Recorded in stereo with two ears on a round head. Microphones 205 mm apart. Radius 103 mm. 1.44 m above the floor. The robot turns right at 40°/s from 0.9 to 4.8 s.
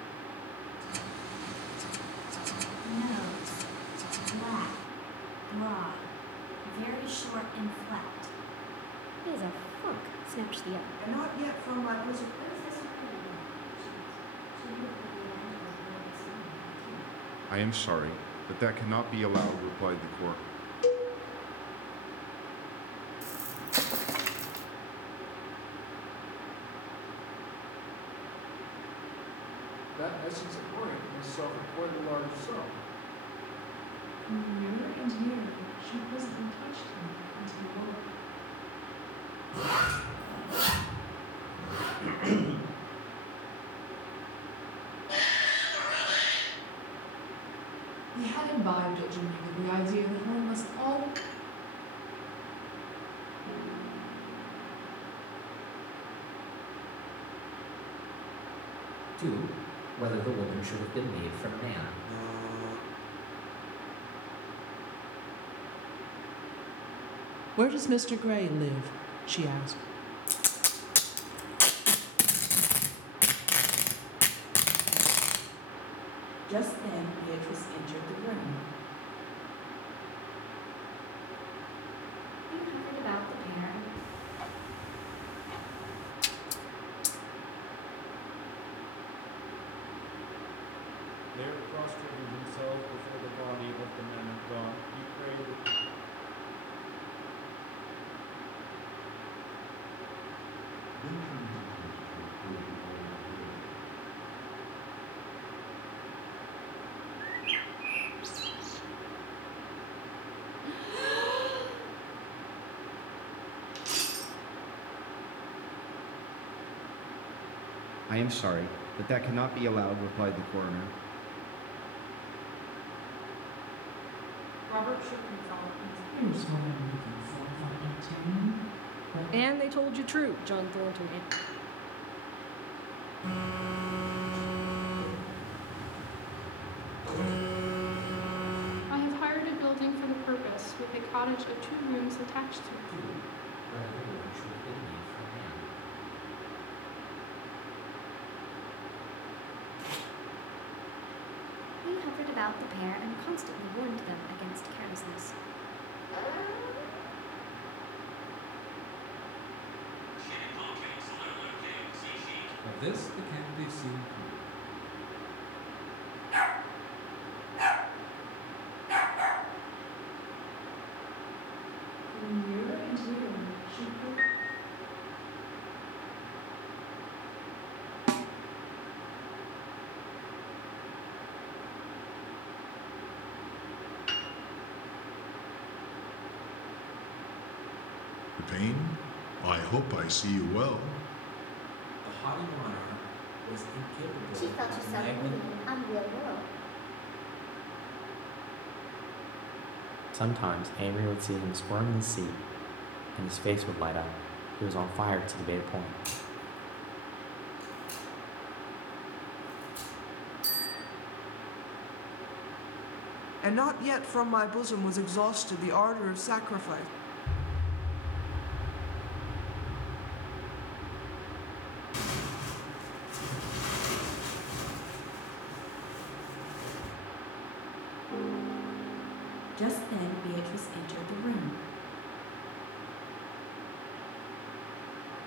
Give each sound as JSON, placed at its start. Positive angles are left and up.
{"t": 2.8, "sound": "a woman speaking", "side_deg": -40, "distance_m": 2.0}
{"t": 9.2, "sound": "a woman speaking", "side_deg": -35, "distance_m": 0.9}
{"t": 11.0, "sound": "a woman speaking", "side_deg": -70, "distance_m": 3.5}
{"t": 12.4, "sound": "a woman speaking", "side_deg": -10, "distance_m": 6.5}
{"t": 17.5, "sound": "a man speaking", "side_deg": -55, "distance_m": 0.6}
{"t": 19.4, "sound": "a snare drum", "side_deg": -5, "distance_m": 2.5}
{"t": 20.8, "sound": "a cowbell", "side_deg": 65, "distance_m": 1.5}
{"t": 23.2, "sound": "an explosion", "side_deg": -10, "distance_m": 0.6}
{"t": 30.0, "sound": "a man speaking", "side_deg": 25, "distance_m": 2.5}
{"t": 34.2, "sound": "a woman speaking", "side_deg": -85, "distance_m": 5.0}
{"t": 39.5, "sound": "a zipper", "side_deg": -25, "distance_m": 6.0}
{"t": 42.0, "sound": "a cough", "side_deg": -35, "distance_m": 2.0}
{"t": 45.1, "sound": "a shout", "side_deg": 25, "distance_m": 1.2}
{"t": 48.1, "sound": "a woman speaking", "side_deg": -85, "distance_m": 2.5}
{"t": 51.1, "sound": "dishes clattering", "side_deg": -35, "distance_m": 4.0}
{"t": 53.5, "sound": "a piano", "side_deg": -80, "distance_m": 4.5}
{"t": 59.2, "sound": "a man speaking", "side_deg": -20, "distance_m": 3.0}
{"t": 62.1, "sound": "typing on a keyboard", "side_deg": -30, "distance_m": 2.5}
{"t": 67.6, "sound": "a woman speaking", "side_deg": -35, "distance_m": 0.6}
{"t": 70.3, "sound": "tape being pulled", "side_deg": 10, "distance_m": 0.7}
{"t": 76.5, "sound": "a woman speaking", "side_deg": -25, "distance_m": 3.5}
{"t": 82.5, "sound": "a woman speaking", "side_deg": -55, "distance_m": 4.0}
{"t": 84.0, "sound": "ticking", "side_deg": 5, "distance_m": 1.2}
{"t": 86.2, "sound": "a splash", "side_deg": 50, "distance_m": 0.5}
{"t": 91.3, "sound": "a man speaking", "side_deg": -35, "distance_m": 1.1}
{"t": 95.7, "sound": "a piano", "side_deg": -10, "distance_m": 2.0}
{"t": 101.0, "sound": "a man speaking", "side_deg": 5, "distance_m": 3.5}
{"t": 107.2, "sound": "a bird", "side_deg": -70, "distance_m": 0.7}
{"t": 110.6, "sound": "a gasp", "side_deg": -80, "distance_m": 5.0}
{"t": 113.8, "sound": "a dropped coin", "side_deg": -30, "distance_m": 1.1}
{"t": 118.1, "sound": "a man speaking", "side_deg": -40, "distance_m": 0.6}
{"t": 124.7, "sound": "a woman speaking", "side_deg": -50, "distance_m": 4.5}
{"t": 126.1, "sound": "a woman speaking", "side_deg": -85, "distance_m": 2.5}
{"t": 129.3, "sound": "a woman speaking", "side_deg": -55, "distance_m": 0.5}
{"t": 131.3, "sound": "dishes clattering", "side_deg": -45, "distance_m": 2.5}
{"t": 133.2, "sound": "a phone buzzing", "side_deg": -20, "distance_m": 6.0}
{"t": 138.9, "sound": "a woman speaking", "side_deg": 80, "distance_m": 1.3}
{"t": 142.9, "sound": "a man speaking", "side_deg": -5, "distance_m": 7.5}
{"t": 149.8, "sound": "tape being pulled", "side_deg": -65, "distance_m": 4.5}
{"t": 151.8, "sound": "a woman speaking", "side_deg": -55, "distance_m": 1.0}
{"t": 156.1, "sound": "a squeak", "side_deg": 20, "distance_m": 0.5}
{"t": 160.2, "sound": "whispering", "side_deg": -65, "distance_m": 4.5}
{"t": 162.6, "sound": "a man speaking", "side_deg": -50, "distance_m": 1.2}
{"t": 166.3, "sound": "a dog barking", "side_deg": -35, "distance_m": 6.5}
{"t": 172.1, "sound": "a woman speaking", "side_deg": 0, "distance_m": 4.0}
{"t": 174.2, "sound": "a piano", "side_deg": -30, "distance_m": 1.8}
{"t": 178.1, "sound": "a snare drum", "side_deg": -70, "distance_m": 0.5}
{"t": 184.1, "sound": "a piano", "side_deg": 5, "distance_m": 1.8}
{"t": 188.4, "sound": "a man speaking", "side_deg": 55, "distance_m": 0.9}
{"t": 192.1, "sound": "a man speaking", "side_deg": -55, "distance_m": 1.9}
{"t": 194.3, "sound": "a woman speaking", "side_deg": 15, "distance_m": 3.5}
{"t": 200.1, "sound": "a man speaking", "side_deg": -25, "distance_m": 0.8}
{"t": 206.0, "sound": "scissors", "side_deg": -10, "distance_m": 7.5}
{"t": 210.4, "sound": "a bell", "side_deg": -55, "distance_m": 3.5}
{"t": 213.4, "sound": "a woman speaking", "side_deg": 60, "distance_m": 0.7}
{"t": 217.3, "sound": "an explosion", "side_deg": 45, "distance_m": 0.5}
{"t": 221.9, "sound": "tearing paper", "side_deg": 70, "distance_m": 2.5}
{"t": 228.1, "sound": "a piano", "side_deg": 15, "distance_m": 2.5}
{"t": 229.6, "sound": "a woman speaking", "side_deg": 60, "distance_m": 2.5}